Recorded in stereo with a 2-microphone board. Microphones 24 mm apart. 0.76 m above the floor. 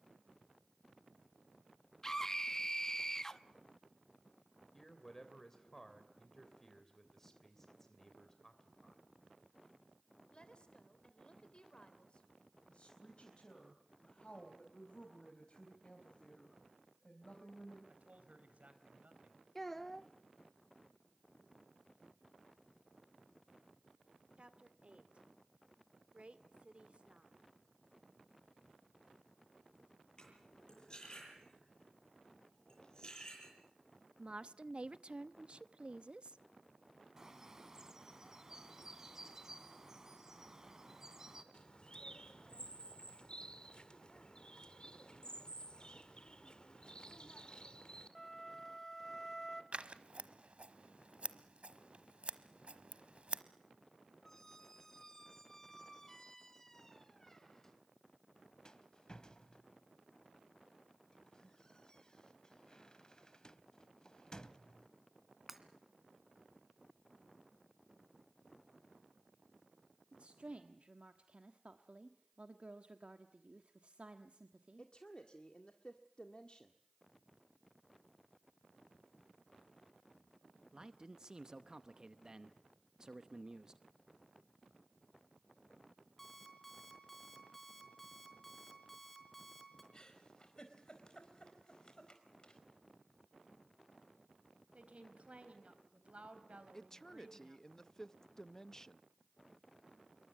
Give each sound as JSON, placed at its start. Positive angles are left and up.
{"t": 2.0, "sound": "a scream", "side_deg": 25, "distance_m": 1.3}
{"t": 4.7, "sound": "a man speaking", "side_deg": 15, "distance_m": 3.0}
{"t": 10.3, "sound": "a woman speaking", "side_deg": 40, "distance_m": 4.0}
{"t": 12.7, "sound": "a woman speaking", "side_deg": 45, "distance_m": 4.0}
{"t": 17.9, "sound": "a man speaking", "side_deg": -80, "distance_m": 3.5}
{"t": 19.6, "sound": "a child speaking", "side_deg": 10, "distance_m": 0.5}
{"t": 24.4, "sound": "a woman speaking", "side_deg": -50, "distance_m": 1.9}
{"t": 30.2, "sound": "cutlery clinking", "side_deg": 35, "distance_m": 9.0}
{"t": 34.2, "sound": "a woman speaking", "side_deg": -50, "distance_m": 0.7}
{"t": 37.2, "sound": "a bird", "side_deg": -25, "distance_m": 2.0}
{"t": 41.5, "sound": "a bird", "side_deg": 45, "distance_m": 2.0}
{"t": 48.1, "sound": "a flute", "side_deg": 20, "distance_m": 0.8}
{"t": 49.7, "sound": "scissors", "side_deg": -50, "distance_m": 1.1}
{"t": 54.2, "sound": "a squeak", "side_deg": 20, "distance_m": 2.5}
{"t": 58.6, "sound": "a rattle", "side_deg": 35, "distance_m": 0.6}
{"t": 65.5, "sound": "breaking glass", "side_deg": -10, "distance_m": 1.9}
{"t": 70.1, "sound": "a woman speaking", "side_deg": -65, "distance_m": 1.4}
{"t": 74.8, "sound": "a woman speaking", "side_deg": 40, "distance_m": 1.6}
{"t": 80.7, "sound": "a man speaking", "side_deg": -30, "distance_m": 0.8}
{"t": 86.2, "sound": "an alarm clock", "side_deg": 10, "distance_m": 4.5}
{"t": 89.9, "sound": "a giggle", "side_deg": 40, "distance_m": 4.5}
{"t": 94.7, "sound": "a woman speaking", "side_deg": -65, "distance_m": 3.5}
{"t": 96.7, "sound": "a woman speaking", "side_deg": 20, "distance_m": 0.5}